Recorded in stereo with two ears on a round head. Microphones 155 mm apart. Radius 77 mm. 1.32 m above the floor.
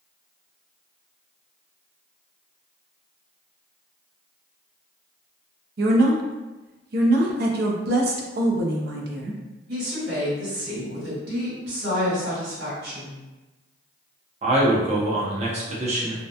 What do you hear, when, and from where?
5.8 s a woman speaking: 60° right (ahead or behind), 0.5 m
9.7 s a woman speaking: 70° right (ahead or behind), 1.7 m
14.4 s a man speaking: 40° right (ahead or behind), 0.7 m